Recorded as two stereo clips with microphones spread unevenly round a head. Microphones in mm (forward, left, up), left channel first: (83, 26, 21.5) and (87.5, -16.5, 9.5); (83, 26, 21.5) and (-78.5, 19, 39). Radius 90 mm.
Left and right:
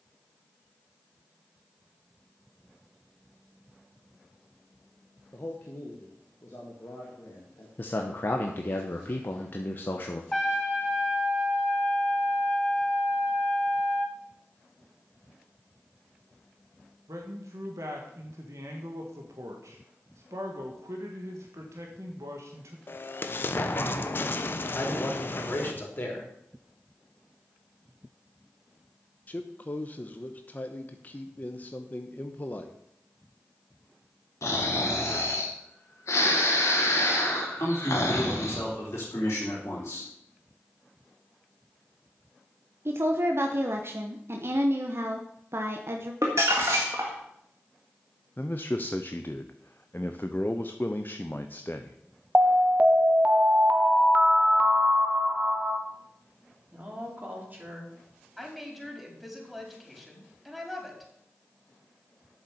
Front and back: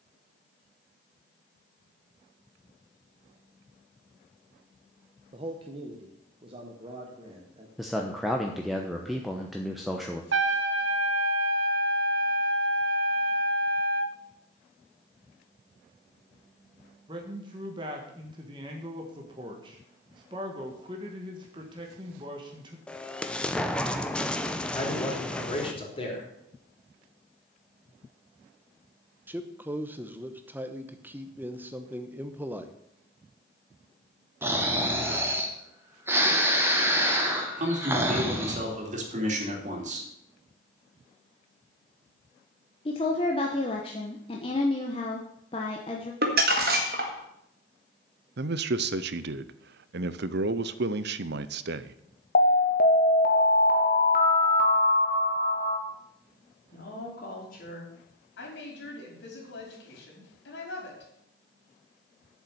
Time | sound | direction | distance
5.3 | a man speaking | 130° left | 1.0 m
7.8 | a man speaking | 95° left | 0.9 m
10.3 | a trumpet | straight behind | 0.7 m
17.1 | a man speaking | 115° right | 1.6 m
22.9 | an explosion | 90° left | 0.8 m
24.7 | a man speaking | 60° left | 4 m
29.3 | a man speaking | 110° left | 0.9 m
34.4 | snoring | 105° left | 1.8 m
37.6 | a man speaking | 140° left | 2.5 m
42.9 | a woman speaking | 60° right | 0.9 m
46.2 | crumpling | 150° right | 1.5 m
48.4 | a man speaking | 165° left | 0.6 m
52.4 | an alarm | 30° right | 1.3 m
56.7 | a woman speaking | 40° right | 3.5 m
58.4 | a woman speaking | 5° left | 5 m